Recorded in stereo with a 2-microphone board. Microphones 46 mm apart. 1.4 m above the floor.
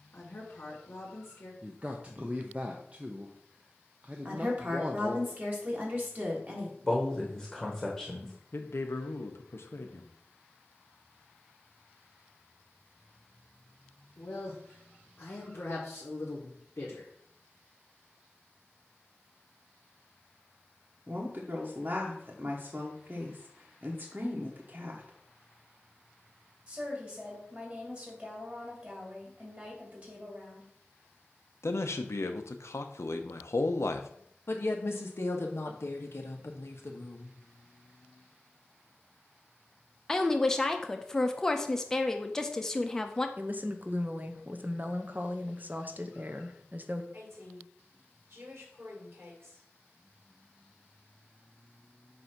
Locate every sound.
0.1 s a woman speaking: 65° left (ahead or behind), 2 m
1.6 s a man speaking: 30° right (ahead or behind), 0.6 m
4.2 s a woman speaking: 40° right (ahead or behind), 1.9 m
6.8 s a man speaking: centre (ahead or behind), 1.1 m
8.5 s a man speaking: 65° left (ahead or behind), 1.0 m
14.2 s a man speaking: 70° left (ahead or behind), 1.7 m
21.1 s a woman speaking: 45° right (ahead or behind), 1.0 m
26.7 s a woman speaking: 35° right (ahead or behind), 2.5 m
31.6 s a man speaking: 80° left, 0.8 m
34.5 s a woman speaking: 65° left (ahead or behind), 1.3 m
40.1 s a woman speaking: 10° left (ahead or behind), 0.6 m
43.4 s a woman speaking: 40° right (ahead or behind), 0.7 m
47.1 s a woman speaking: 60° right (ahead or behind), 4.5 m